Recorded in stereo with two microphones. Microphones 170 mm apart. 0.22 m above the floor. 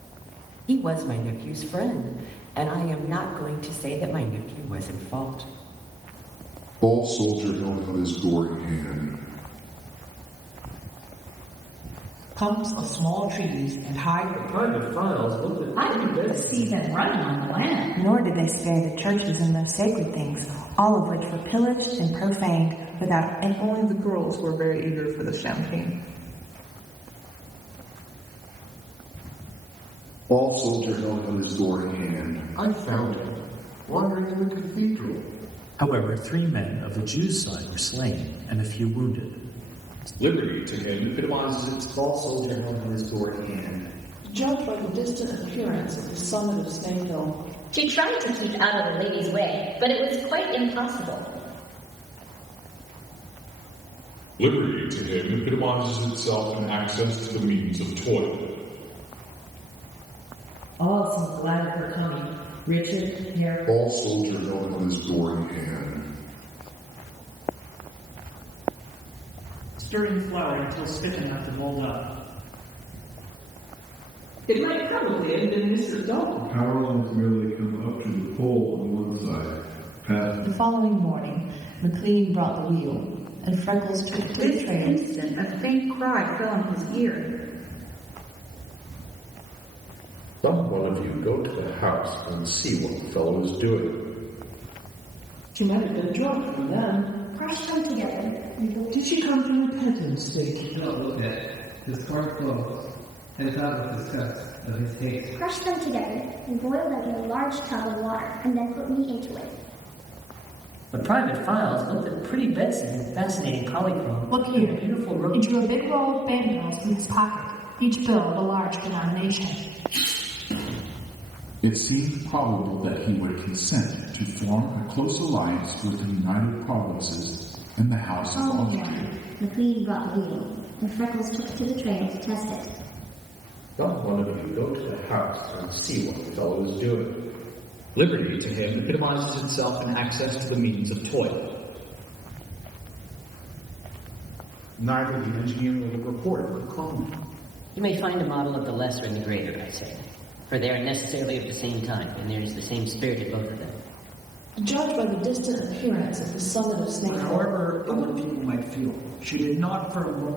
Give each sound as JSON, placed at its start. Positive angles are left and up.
{"t": 0.7, "sound": "a woman speaking", "side_deg": 10, "distance_m": 1.2}
{"t": 6.8, "sound": "a man speaking", "side_deg": 30, "distance_m": 1.5}
{"t": 12.4, "sound": "a woman speaking", "side_deg": -5, "distance_m": 1.2}
{"t": 14.3, "sound": "a man speaking", "side_deg": 30, "distance_m": 4.0}
{"t": 15.8, "sound": "a woman speaking", "side_deg": 15, "distance_m": 4.5}
{"t": 18.0, "sound": "a woman speaking", "side_deg": 15, "distance_m": 1.3}
{"t": 23.6, "sound": "a woman speaking", "side_deg": 20, "distance_m": 1.2}
{"t": 30.3, "sound": "a man speaking", "side_deg": 50, "distance_m": 3.5}
{"t": 32.5, "sound": "a man speaking", "side_deg": 35, "distance_m": 1.9}
{"t": 35.8, "sound": "a man speaking", "side_deg": 25, "distance_m": 1.0}
{"t": 40.2, "sound": "a man speaking", "side_deg": 65, "distance_m": 2.5}
{"t": 42.0, "sound": "a man speaking", "side_deg": 60, "distance_m": 2.0}
{"t": 44.2, "sound": "a woman speaking", "side_deg": 40, "distance_m": 4.5}
{"t": 47.7, "sound": "a woman speaking", "side_deg": 20, "distance_m": 3.0}
{"t": 54.4, "sound": "a man speaking", "side_deg": 70, "distance_m": 4.0}
{"t": 60.8, "sound": "a woman speaking", "side_deg": 70, "distance_m": 4.5}
{"t": 63.7, "sound": "a man speaking", "side_deg": 65, "distance_m": 3.0}
{"t": 69.8, "sound": "a man speaking", "side_deg": 60, "distance_m": 3.5}
{"t": 74.5, "sound": "a woman speaking", "side_deg": 60, "distance_m": 3.0}
{"t": 76.4, "sound": "a man speaking", "side_deg": 10, "distance_m": 3.5}
{"t": 80.4, "sound": "a woman speaking", "side_deg": -25, "distance_m": 1.2}
{"t": 84.1, "sound": "a woman speaking", "side_deg": 20, "distance_m": 3.0}
{"t": 90.4, "sound": "a man speaking", "side_deg": 65, "distance_m": 2.5}
{"t": 95.5, "sound": "a woman speaking", "side_deg": 60, "distance_m": 4.0}
{"t": 97.3, "sound": "a woman speaking", "side_deg": 50, "distance_m": 2.0}
{"t": 98.9, "sound": "a woman speaking", "side_deg": 60, "distance_m": 4.5}
{"t": 100.7, "sound": "a man speaking", "side_deg": 55, "distance_m": 2.5}
{"t": 105.3, "sound": "a woman speaking", "side_deg": 0, "distance_m": 3.0}
{"t": 110.9, "sound": "a man speaking", "side_deg": 0, "distance_m": 1.8}
{"t": 114.3, "sound": "a woman speaking", "side_deg": -25, "distance_m": 1.4}
{"t": 119.9, "sound": "a squeak", "side_deg": 60, "distance_m": 4.0}
{"t": 121.6, "sound": "a man speaking", "side_deg": 30, "distance_m": 2.0}
{"t": 128.2, "sound": "a woman speaking", "side_deg": 5, "distance_m": 3.0}
{"t": 133.8, "sound": "a man speaking", "side_deg": 70, "distance_m": 3.5}
{"t": 138.0, "sound": "a man speaking", "side_deg": 55, "distance_m": 1.8}
{"t": 144.8, "sound": "a man speaking", "side_deg": 25, "distance_m": 2.5}
{"t": 147.8, "sound": "a man speaking", "side_deg": 30, "distance_m": 1.2}
{"t": 154.6, "sound": "a woman speaking", "side_deg": 25, "distance_m": 4.0}
{"t": 157.1, "sound": "a man speaking", "side_deg": 5, "distance_m": 2.0}